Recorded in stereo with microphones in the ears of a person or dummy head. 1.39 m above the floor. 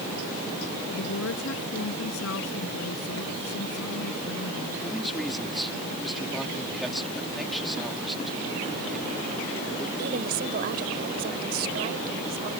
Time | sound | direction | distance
0.9 | a woman speaking | 70° left (ahead or behind) | ?
4.8 | a man speaking | centre (ahead or behind) | ?
10.0 | a woman speaking | 50° right (ahead or behind) | ?